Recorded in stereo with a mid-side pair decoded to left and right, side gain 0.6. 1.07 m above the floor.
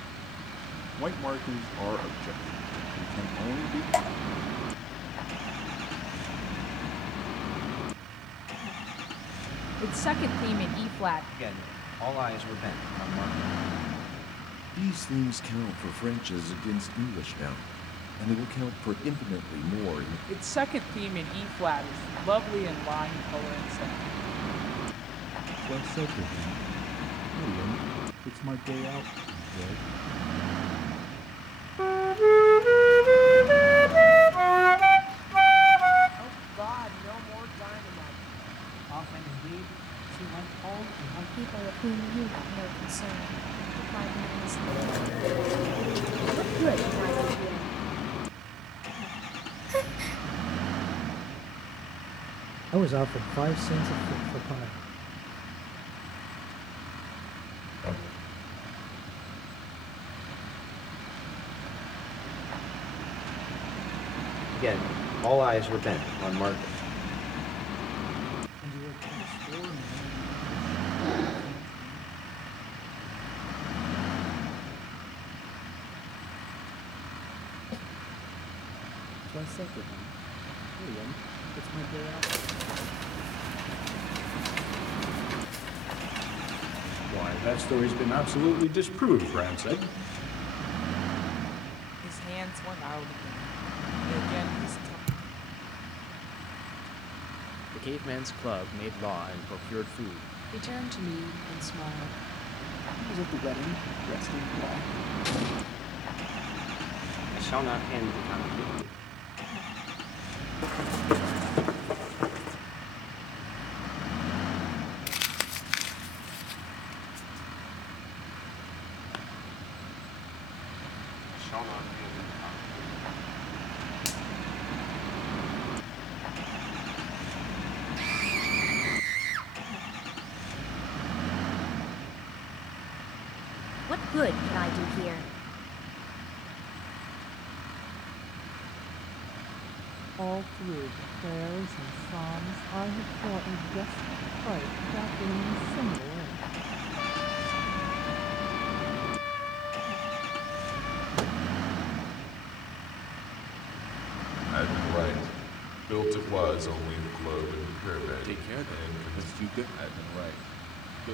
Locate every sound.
1.0 s a man speaking: 15° left, 1.9 m
3.9 s dripping: 30° left, 1.8 m
9.8 s a woman speaking: 45° left, 1.1 m
11.3 s a man speaking: 65° left, 5.5 m
14.7 s a man speaking: 60° left, 1.5 m
20.3 s a woman speaking: 30° right, 1.7 m
25.6 s a man speaking: 35° right, 1.6 m
31.8 s a flute: 10° right, 0.8 m
36.2 s a woman speaking: 30° left, 1.8 m
38.9 s a man speaking: 15° left, 4 m
41.4 s a woman speaking: 40° right, 2 m
44.7 s chewing: 60° left, 3.5 m
46.4 s a woman speaking: 55° right, 1.7 m
49.7 s a gasp: 30° right, 0.8 m
52.7 s a man speaking: 40° right, 0.7 m
57.8 s knocking: 30° left, 4 m
64.5 s a man speaking: 15° left, 3 m
68.6 s a man speaking: 30° left, 3 m
71.0 s breathing: 35° right, 1.4 m
77.7 s a snare drum: 60° left, 6.5 m
79.3 s a man speaking: 10° right, 2.5 m
82.2 s a crack: 25° right, 1.8 m
87.1 s a man speaking: 65° left, 3 m
92.0 s a woman speaking: 20° left, 1.4 m
95.1 s a thud: 60° right, 3 m
97.7 s a man speaking: 20° left, 0.8 m
100.5 s a woman speaking: 15° left, 3 m
103.0 s a man speaking: 35° left, 2 m
105.2 s an explosion: 45° left, 1.5 m
107.3 s a man speaking: 50° left, 2 m
110.6 s running footsteps: 50° left, 4 m
115.1 s crumpling: 65° left, 1.0 m
121.3 s a man speaking: 65° left, 6 m
124.0 s a finger snap: 25° left, 2 m
128.0 s a scream: 65° right, 3 m
133.9 s a woman speaking: 35° left, 1.3 m
140.2 s a woman speaking: 20° right, 0.6 m
147.0 s a trumpet: 60° left, 6.5 m
151.2 s a microwave: 60° right, 0.6 m
154.5 s a man speaking: 55° left, 6.5 m
158.2 s a man speaking: 70° right, 1.7 m
159.7 s a man speaking: 65° right, 2.5 m